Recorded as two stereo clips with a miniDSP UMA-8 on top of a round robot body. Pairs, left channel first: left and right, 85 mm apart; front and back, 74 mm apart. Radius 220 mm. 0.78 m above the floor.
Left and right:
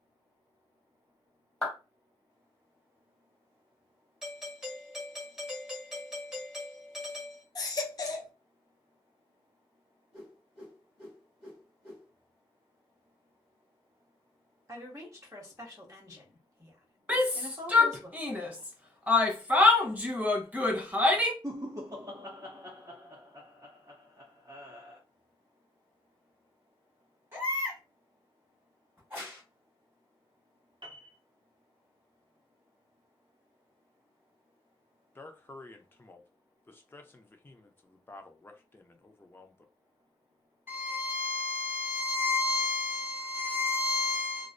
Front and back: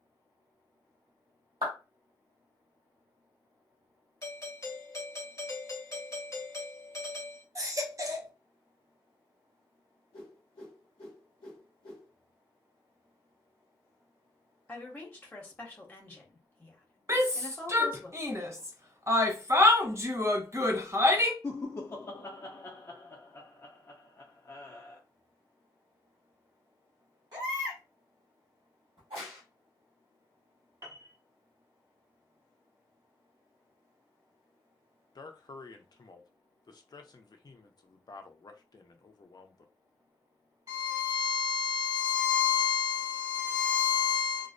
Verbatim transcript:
I've arranged for a special engine, he added. Mister Penis, I found you a good hiding... Dark hurry and tumult. The stress and vehemence of the battle rushed in and overwhelmed them.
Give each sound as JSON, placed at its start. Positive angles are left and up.
{"t": 1.6, "sound": "a clap", "azimuth_deg": 170, "distance_m": 1.3}
{"t": 4.2, "sound": "a doorbell", "azimuth_deg": -10, "distance_m": 1.1}
{"t": 7.5, "sound": "a baby crying", "azimuth_deg": 135, "distance_m": 0.5}
{"t": 10.1, "sound": "a whoosh", "azimuth_deg": -10, "distance_m": 0.6}
{"t": 14.7, "sound": "a woman speaking", "azimuth_deg": -55, "distance_m": 1.2}
{"t": 17.1, "sound": "a shout", "azimuth_deg": -155, "distance_m": 0.9}
{"t": 21.4, "sound": "laughter", "azimuth_deg": -45, "distance_m": 0.7}
{"t": 27.3, "sound": "a baby crying", "azimuth_deg": -150, "distance_m": 1.5}
{"t": 29.0, "sound": "a crack", "azimuth_deg": -165, "distance_m": 0.7}
{"t": 30.8, "sound": "a piano", "azimuth_deg": -125, "distance_m": 0.6}
{"t": 35.1, "sound": "a man speaking", "azimuth_deg": 25, "distance_m": 0.6}
{"t": 40.7, "sound": "a violin", "azimuth_deg": -150, "distance_m": 1.7}